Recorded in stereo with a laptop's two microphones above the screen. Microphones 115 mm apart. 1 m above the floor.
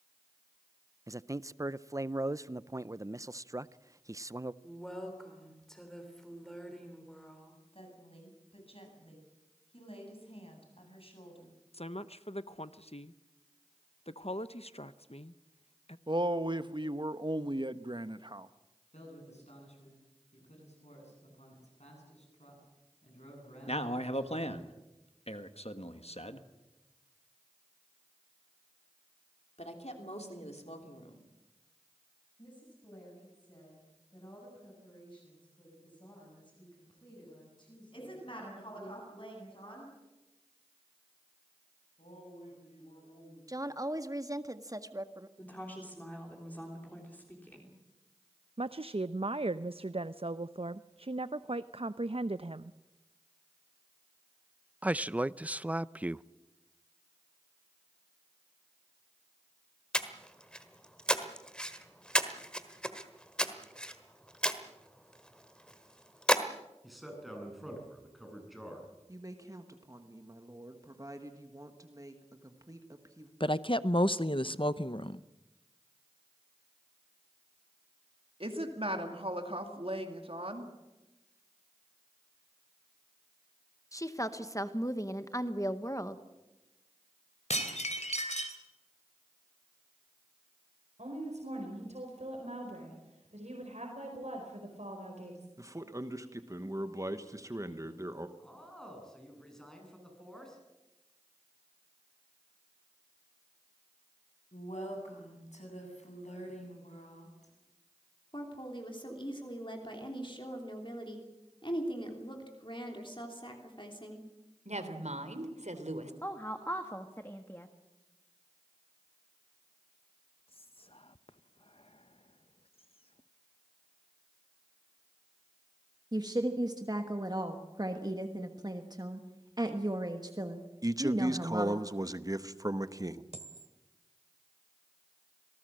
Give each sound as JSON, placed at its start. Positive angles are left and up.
{"t": 1.1, "sound": "a man speaking", "side_deg": -30, "distance_m": 0.5}
{"t": 4.6, "sound": "a woman speaking", "side_deg": 5, "distance_m": 3.0}
{"t": 7.7, "sound": "a woman speaking", "side_deg": 55, "distance_m": 8.5}
{"t": 11.7, "sound": "a woman speaking", "side_deg": 60, "distance_m": 0.8}
{"t": 16.1, "sound": "a man speaking", "side_deg": -45, "distance_m": 0.8}
{"t": 18.9, "sound": "a man speaking", "side_deg": 70, "distance_m": 9.5}
{"t": 23.7, "sound": "a man speaking", "side_deg": 60, "distance_m": 1.5}
{"t": 29.6, "sound": "a woman speaking", "side_deg": 65, "distance_m": 3.0}
{"t": 32.4, "sound": "a woman speaking", "side_deg": 40, "distance_m": 7.5}
{"t": 37.9, "sound": "a woman speaking", "side_deg": 50, "distance_m": 8.5}
{"t": 42.0, "sound": "a man speaking", "side_deg": 85, "distance_m": 9.0}
{"t": 43.5, "sound": "a woman speaking", "side_deg": -30, "distance_m": 1.7}
{"t": 45.4, "sound": "a woman speaking", "side_deg": 15, "distance_m": 3.5}
{"t": 48.6, "sound": "a woman speaking", "side_deg": -55, "distance_m": 0.6}
{"t": 54.8, "sound": "a man speaking", "side_deg": -15, "distance_m": 0.5}
{"t": 59.9, "sound": "breathing", "side_deg": 10, "distance_m": 1.4}
{"t": 66.8, "sound": "a man speaking", "side_deg": 0, "distance_m": 8.5}
{"t": 69.1, "sound": "a woman speaking", "side_deg": -30, "distance_m": 1.4}
{"t": 73.4, "sound": "a woman speaking", "side_deg": 45, "distance_m": 0.8}
{"t": 78.4, "sound": "a woman speaking", "side_deg": -55, "distance_m": 2.5}
{"t": 83.9, "sound": "a woman speaking", "side_deg": 25, "distance_m": 1.1}
{"t": 87.5, "sound": "dishes clattering", "side_deg": 75, "distance_m": 3.0}
{"t": 91.0, "sound": "a woman speaking", "side_deg": -80, "distance_m": 5.0}
{"t": 95.6, "sound": "a man speaking", "side_deg": -30, "distance_m": 1.1}
{"t": 98.4, "sound": "a man speaking", "side_deg": 5, "distance_m": 9.0}
{"t": 104.5, "sound": "a woman speaking", "side_deg": 80, "distance_m": 8.5}
{"t": 108.3, "sound": "a woman speaking", "side_deg": 45, "distance_m": 3.0}
{"t": 114.7, "sound": "a woman speaking", "side_deg": -85, "distance_m": 3.0}
{"t": 116.2, "sound": "a woman speaking", "side_deg": 20, "distance_m": 1.1}
{"t": 120.5, "sound": "whispering", "side_deg": 55, "distance_m": 0.6}
{"t": 126.1, "sound": "a woman speaking", "side_deg": -35, "distance_m": 1.3}
{"t": 130.8, "sound": "a man speaking", "side_deg": -30, "distance_m": 0.8}
{"t": 133.3, "sound": "a dropped coin", "side_deg": -75, "distance_m": 1.9}